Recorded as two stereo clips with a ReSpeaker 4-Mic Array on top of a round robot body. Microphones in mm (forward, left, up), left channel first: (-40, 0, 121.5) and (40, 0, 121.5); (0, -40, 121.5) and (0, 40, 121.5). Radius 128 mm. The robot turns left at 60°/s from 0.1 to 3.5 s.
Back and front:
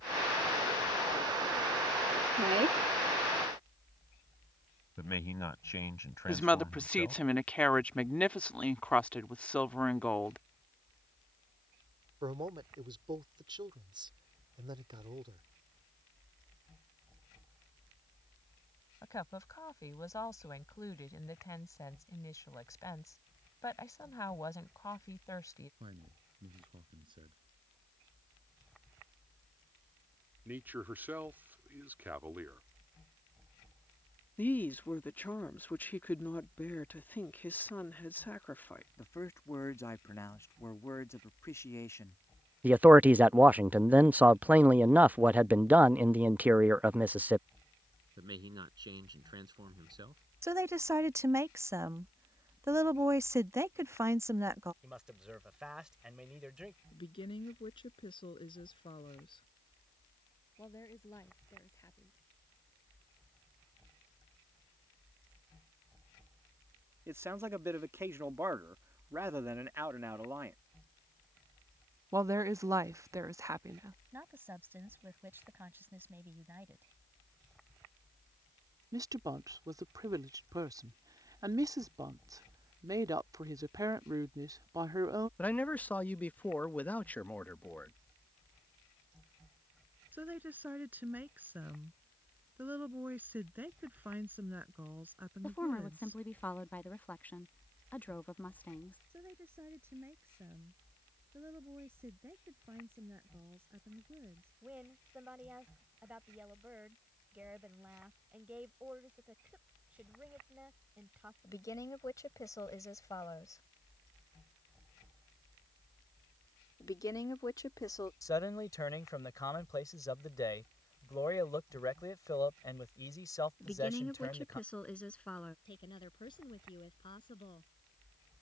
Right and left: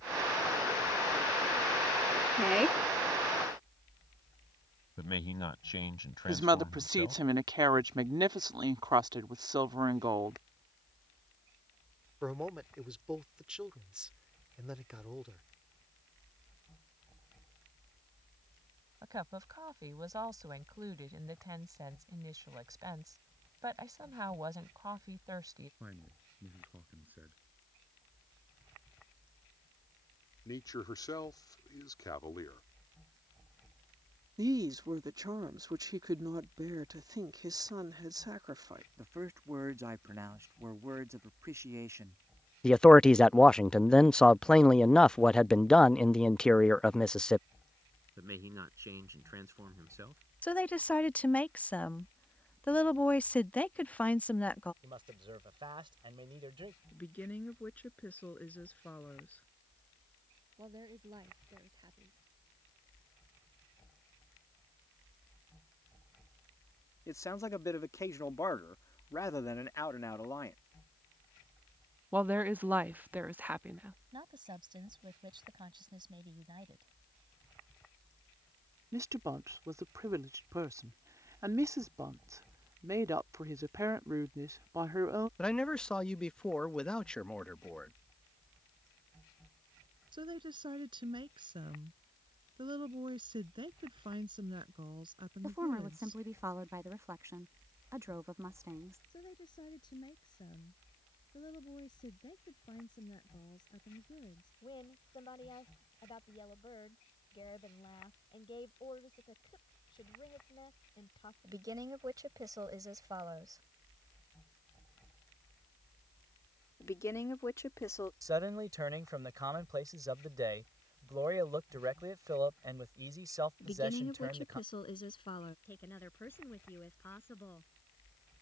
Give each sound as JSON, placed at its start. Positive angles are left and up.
{"t": 2.4, "sound": "a woman speaking", "azimuth_deg": 20}
{"t": 5.0, "sound": "a man speaking", "azimuth_deg": -125}
{"t": 6.3, "sound": "a woman speaking", "azimuth_deg": 105}
{"t": 12.2, "sound": "a man speaking", "azimuth_deg": 10}
{"t": 19.0, "sound": "a woman speaking", "azimuth_deg": 130}
{"t": 25.8, "sound": "a man speaking", "azimuth_deg": 20}
{"t": 30.4, "sound": "a man speaking", "azimuth_deg": -65}
{"t": 34.4, "sound": "a woman speaking", "azimuth_deg": 115}
{"t": 39.0, "sound": "a man speaking", "azimuth_deg": 135}
{"t": 42.6, "sound": "a man speaking", "azimuth_deg": -25}
{"t": 48.2, "sound": "a man speaking", "azimuth_deg": 35}
{"t": 50.4, "sound": "a woman speaking", "azimuth_deg": -30}
{"t": 54.8, "sound": "a man speaking", "azimuth_deg": 80}
{"t": 56.9, "sound": "a woman speaking", "azimuth_deg": -165}
{"t": 60.6, "sound": "a woman speaking", "azimuth_deg": 125}
{"t": 67.1, "sound": "a man speaking", "azimuth_deg": -50}
{"t": 72.1, "sound": "a woman speaking", "azimuth_deg": 30}
{"t": 74.1, "sound": "a woman speaking", "azimuth_deg": 65}
{"t": 78.9, "sound": "a woman speaking", "azimuth_deg": 40}
{"t": 85.4, "sound": "a man speaking", "azimuth_deg": -150}
{"t": 90.1, "sound": "a woman speaking", "azimuth_deg": 70}
{"t": 95.4, "sound": "a woman speaking", "azimuth_deg": 120}
{"t": 99.1, "sound": "a woman speaking", "azimuth_deg": -60}
{"t": 104.6, "sound": "a woman speaking", "azimuth_deg": -75}
{"t": 111.4, "sound": "a woman speaking", "azimuth_deg": 130}
{"t": 116.8, "sound": "a woman speaking", "azimuth_deg": -140}
{"t": 118.2, "sound": "a man speaking", "azimuth_deg": 135}
{"t": 123.6, "sound": "a woman speaking", "azimuth_deg": -105}
{"t": 125.7, "sound": "a woman speaking", "azimuth_deg": -155}